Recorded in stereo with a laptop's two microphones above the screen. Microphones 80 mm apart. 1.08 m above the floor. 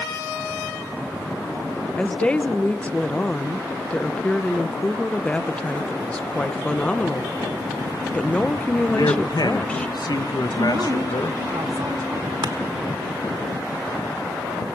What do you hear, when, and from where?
2.0 s a woman speaking: 15° left (ahead or behind), 0.7 m
8.9 s a man speaking: 60° left (ahead or behind), 1.3 m
10.5 s a woman speaking: 50° right (ahead or behind), 2 m
12.4 s crushing: 70° right (ahead or behind), 1.3 m